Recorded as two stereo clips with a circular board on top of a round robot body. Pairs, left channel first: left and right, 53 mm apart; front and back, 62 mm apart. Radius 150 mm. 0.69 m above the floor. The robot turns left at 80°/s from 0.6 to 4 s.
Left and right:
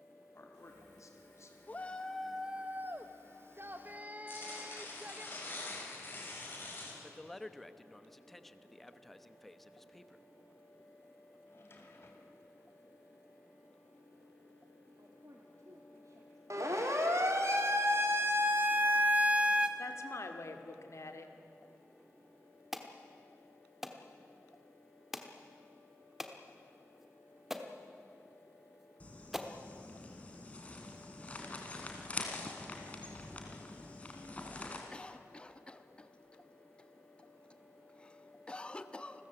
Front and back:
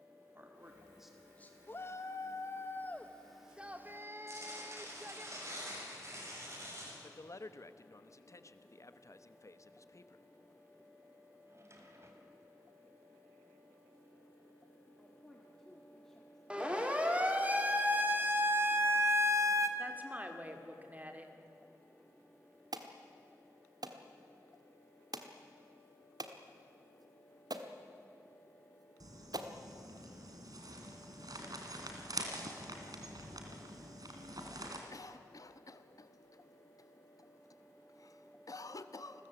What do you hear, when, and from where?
0.3 s a man speaking: 130° left, 2.5 m; by 1.6 s 50° left, 2.5 m
1.7 s a shout: 45° left, 1.0 m; by 5.3 s 145° right, 1.0 m
4.3 s tearing paper: 140° left, 6 m
7.0 s a man speaking: 5° left, 1.3 m
11.5 s a drawer: 135° left, 2.5 m
15.0 s a woman speaking: 85° right, 2 m
16.5 s a siren: 110° right, 3 m; by 19.7 s 160° right, 1.8 m
19.8 s a woman speaking: 115° left, 2.5 m
22.7 s an alarm: 175° right, 1.3 m
29.0 s crumpling: 155° left, 2 m
34.9 s a cough: 20° left, 1.3 m